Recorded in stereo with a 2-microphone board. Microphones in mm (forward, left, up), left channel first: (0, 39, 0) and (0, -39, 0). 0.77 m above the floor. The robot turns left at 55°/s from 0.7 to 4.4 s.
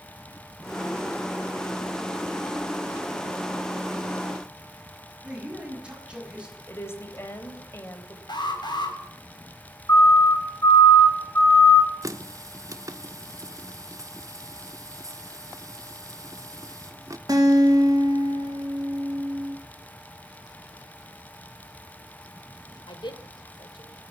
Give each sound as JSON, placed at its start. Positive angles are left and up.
{"t": 5.2, "sound": "a man speaking", "side_deg": -15, "distance_m": 8.0}
{"t": 6.7, "sound": "a woman speaking", "side_deg": 30, "distance_m": 4.0}
{"t": 8.3, "sound": "an alarm", "side_deg": 70, "distance_m": 7.5}
{"t": 9.9, "sound": "a siren", "side_deg": 40, "distance_m": 4.5}
{"t": 12.0, "sound": "a running tap", "side_deg": -45, "distance_m": 1.3}
{"t": 17.3, "sound": "a guitar", "side_deg": -50, "distance_m": 4.5}
{"t": 22.9, "sound": "a woman speaking", "side_deg": 80, "distance_m": 2.5}